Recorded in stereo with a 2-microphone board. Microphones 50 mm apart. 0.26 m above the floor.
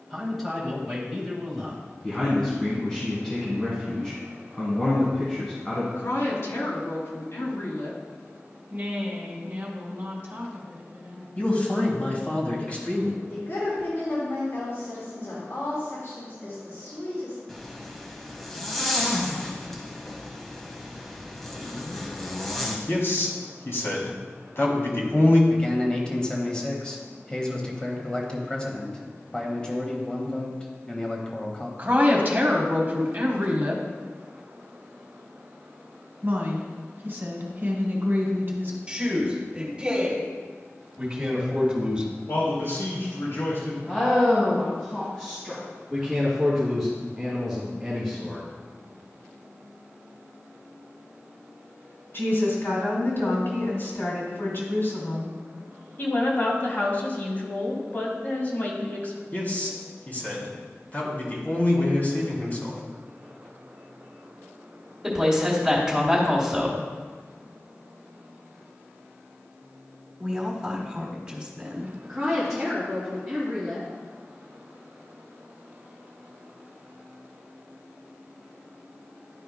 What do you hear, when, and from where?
0.1 s a man speaking: centre (ahead or behind), 1.3 m
2.0 s a man speaking: 15° left (ahead or behind), 1.8 m
6.0 s a woman speaking: 65° left (ahead or behind), 1.9 m
8.7 s a woman speaking: 35° right (ahead or behind), 1.7 m
11.4 s a man speaking: 25° left (ahead or behind), 1.7 m
13.3 s a woman speaking: 55° left (ahead or behind), 2 m
17.5 s a zipper: 5° left (ahead or behind), 1.2 m
22.9 s a man speaking: 55° left (ahead or behind), 1.5 m
25.5 s a man speaking: 15° left (ahead or behind), 1.1 m
31.8 s a woman speaking: 40° right (ahead or behind), 1.2 m
36.2 s a woman speaking: 45° right (ahead or behind), 1.4 m
38.9 s a man speaking: 20° right (ahead or behind), 1.6 m
41.0 s a man speaking: 25° right (ahead or behind), 1.6 m
42.3 s a man speaking: 60° left (ahead or behind), 1.9 m
43.9 s a woman speaking: 20° left (ahead or behind), 2 m
45.9 s a man speaking: centre (ahead or behind), 2.5 m
52.1 s a woman speaking: 50° left (ahead or behind), 2.5 m
56.0 s a woman speaking: 40° left (ahead or behind), 1.7 m
59.3 s a man speaking: 35° left (ahead or behind), 2.5 m
65.0 s a woman speaking: 15° right (ahead or behind), 1.6 m
70.2 s a woman speaking: 20° right (ahead or behind), 1.4 m
72.0 s a woman speaking: 10° right (ahead or behind), 2 m